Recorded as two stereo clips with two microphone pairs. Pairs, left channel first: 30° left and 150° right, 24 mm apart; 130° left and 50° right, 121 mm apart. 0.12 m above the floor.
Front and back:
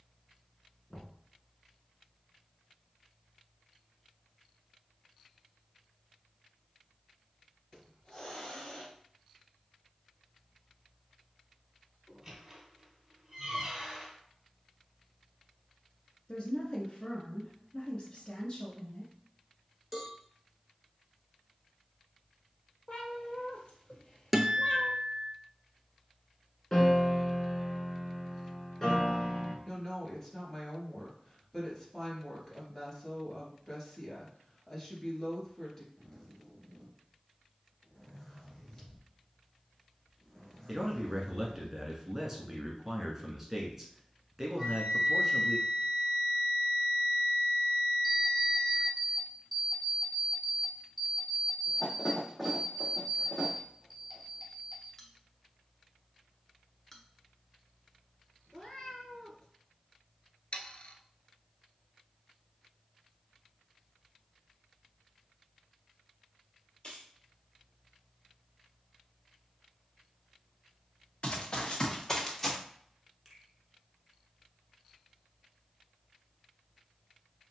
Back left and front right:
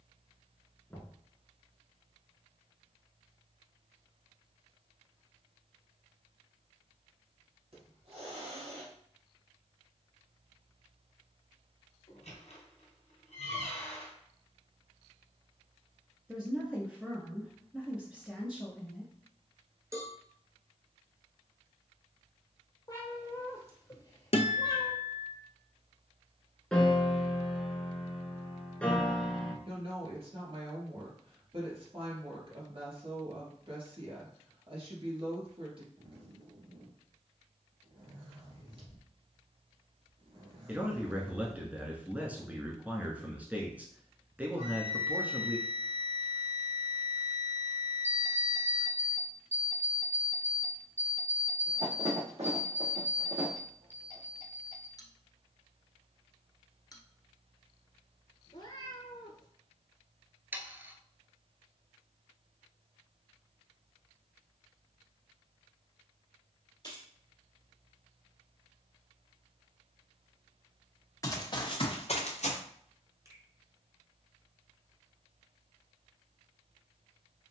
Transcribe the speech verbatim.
There's nothing firm, nothing substantial in it. No, no, it's not my own work, but it's fine work of Maso of Brescia. I should be loath for it to... It ought to be recollected that if less will be required from the states, they will have proportionably.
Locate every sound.
0.9 s knocking: 80° left, 1.3 m
7.7 s a hiss: 25° right, 2 m
12.1 s a squeak: 135° left, 2.0 m
16.3 s a woman speaking: 25° left, 1.5 m
19.9 s a cowbell: 65° right, 1.1 m
22.9 s a cat meowing: 75° left, 2 m
24.3 s a guitar: 130° left, 0.6 m
26.7 s a piano: 60° left, 1.3 m
29.6 s a woman speaking: 40° right, 2.5 m
36.0 s a zipper: 40° right, 2 m
40.7 s a man speaking: 100° right, 1.1 m
44.6 s a flute: 60° right, 2 m
48.0 s an alarm clock: 65° right, 2 m
55.0 s a bell: 90° left, 0.9 m
58.5 s a cat meowing: 90° left, 1.2 m
60.5 s sawing: 15° left, 0.6 m
66.8 s keys jangling: 75° left, 2.0 m
71.2 s running footsteps: 65° left, 1.4 m; by 72.6 s 110° left, 1.5 m
73.2 s a finger snap: 70° right, 1.3 m